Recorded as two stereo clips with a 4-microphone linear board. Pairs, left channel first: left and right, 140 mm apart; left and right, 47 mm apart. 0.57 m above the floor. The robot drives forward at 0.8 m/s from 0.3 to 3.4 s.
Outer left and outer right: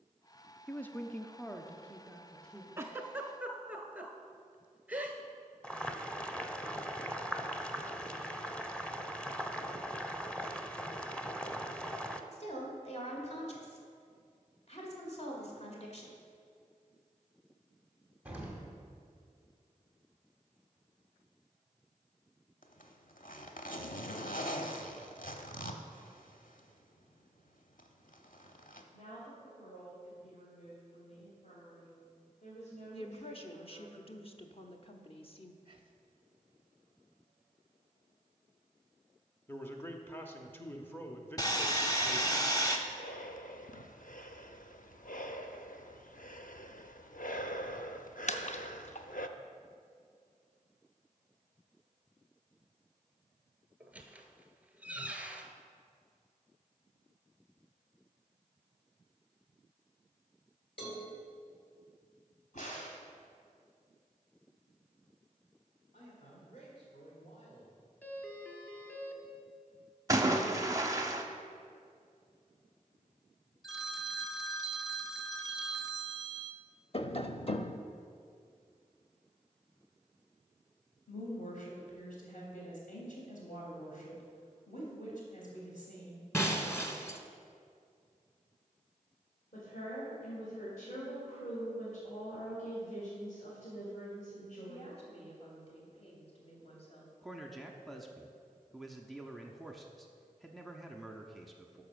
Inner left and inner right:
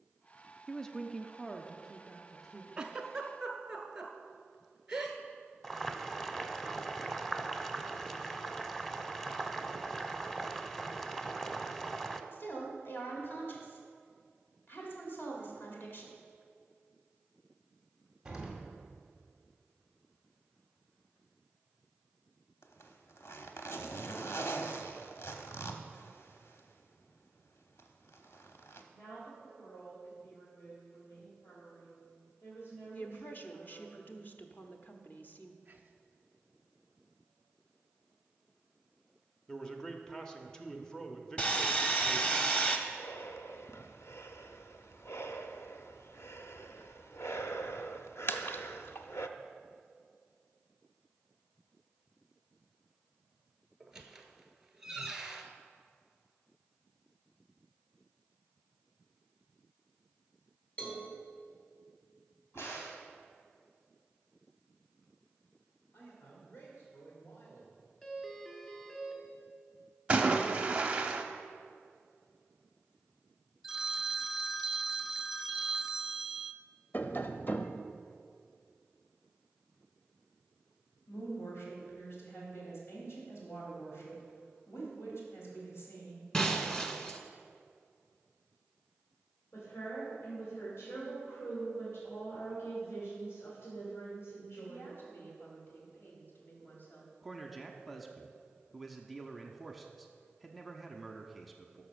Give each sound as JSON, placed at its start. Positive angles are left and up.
{"t": 0.7, "sound": "a woman speaking", "side_deg": 10, "distance_m": 0.6}
{"t": 2.8, "sound": "a giggle", "side_deg": -20, "distance_m": 0.8}
{"t": 5.6, "sound": "boiling", "side_deg": 10, "distance_m": 0.6}
{"t": 12.3, "sound": "a woman speaking", "side_deg": 55, "distance_m": 2.0}
{"t": 18.2, "sound": "an explosion", "side_deg": -10, "distance_m": 1.9}
{"t": 22.6, "sound": "a zipper", "side_deg": 80, "distance_m": 0.9}
{"t": 28.9, "sound": "a woman speaking", "side_deg": 60, "distance_m": 3.0}
{"t": 32.9, "sound": "a woman speaking", "side_deg": 40, "distance_m": 0.9}
{"t": 35.6, "sound": "whispering", "side_deg": -40, "distance_m": 1.0}
{"t": 39.5, "sound": "a man speaking", "side_deg": 15, "distance_m": 0.8}
{"t": 41.4, "sound": "sawing", "side_deg": 25, "distance_m": 0.9}
{"t": 42.9, "sound": "breathing", "side_deg": 75, "distance_m": 0.5}
{"t": 48.3, "sound": "a splash", "side_deg": 55, "distance_m": 0.6}
{"t": 53.8, "sound": "a squeak", "side_deg": -10, "distance_m": 1.0}
{"t": 60.8, "sound": "a cowbell", "side_deg": 40, "distance_m": 2.0}
{"t": 62.5, "sound": "a crack", "side_deg": 70, "distance_m": 2.0}
{"t": 65.9, "sound": "a man speaking", "side_deg": 60, "distance_m": 2.0}
{"t": 68.0, "sound": "a doorbell", "side_deg": 10, "distance_m": 1.3}
{"t": 70.1, "sound": "a splash", "side_deg": -25, "distance_m": 0.9}
{"t": 73.6, "sound": "a phone ringing", "side_deg": 0, "distance_m": 0.6}
{"t": 76.9, "sound": "tapping", "side_deg": 45, "distance_m": 0.6}
{"t": 81.1, "sound": "a woman speaking", "side_deg": 70, "distance_m": 3.5}
{"t": 86.3, "sound": "breaking glass", "side_deg": 20, "distance_m": 1.0}
{"t": 89.5, "sound": "a woman speaking", "side_deg": 70, "distance_m": 3.0}
{"t": 94.7, "sound": "a woman speaking", "side_deg": 50, "distance_m": 3.0}
{"t": 97.2, "sound": "a man speaking", "side_deg": 0, "distance_m": 0.7}